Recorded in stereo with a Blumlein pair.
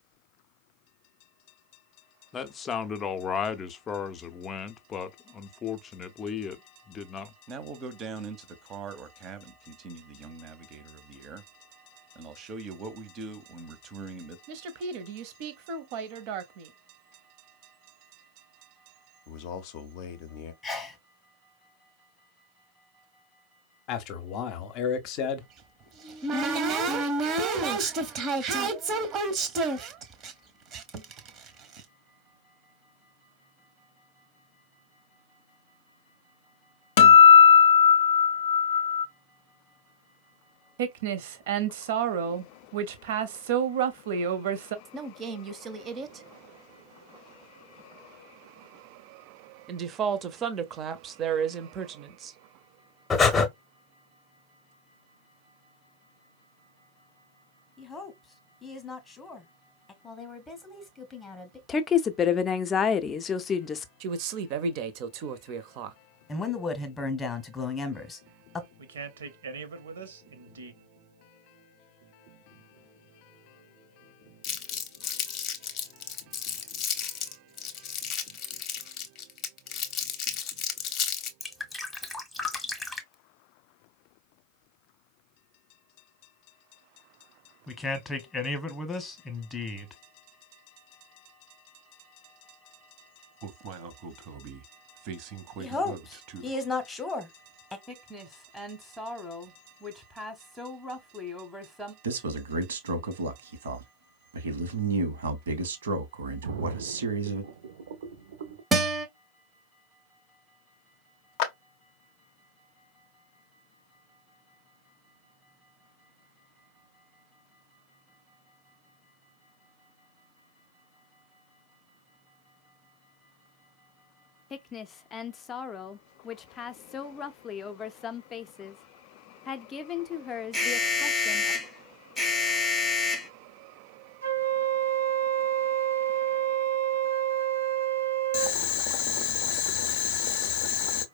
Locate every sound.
2.3 s a man speaking: 25° left, 0.5 m
7.5 s a man speaking: 30° right, 0.6 m
14.5 s a woman speaking: 45° right, 0.7 m
19.3 s a man speaking: 45° left, 0.6 m
20.6 s a sneeze: 15° left, 0.9 m
23.9 s a man speaking: 40° left, 0.7 m
25.4 s a cupboard door: 30° right, 0.7 m
37.0 s a guitar: 50° left, 0.6 m
40.8 s a woman speaking: 55° right, 0.7 m
44.9 s a woman speaking: 25° right, 0.6 m
49.7 s a woman speaking: 30° right, 0.6 m
53.1 s breathing: 20° left, 0.8 m
57.8 s a woman speaking: 20° left, 0.9 m
60.0 s a woman speaking: 20° left, 0.9 m
61.7 s a woman speaking: 20° left, 0.5 m
64.0 s a man speaking: 40° right, 0.6 m
66.3 s a man speaking: 15° left, 0.9 m
68.8 s a man speaking: 65° right, 0.7 m
74.4 s crumpling: 40° left, 0.7 m
81.4 s dripping: 10° left, 0.8 m
87.7 s a man speaking: 15° left, 0.9 m
93.4 s a man speaking: 40° right, 0.7 m
95.6 s a woman speaking: 15° left, 0.9 m
97.9 s a woman speaking: straight ahead, 0.8 m
102.0 s a man speaking: 65° right, 0.8 m
106.4 s a splash: 65° right, 0.5 m
108.7 s a guitar: 15° right, 0.6 m
111.4 s a clap: 45° left, 0.6 m
124.5 s a woman speaking: 25° left, 0.5 m
130.5 s an alarm: 5° left, 0.7 m
134.2 s a flute: 65° right, 0.7 m
138.3 s boiling: 50° left, 0.5 m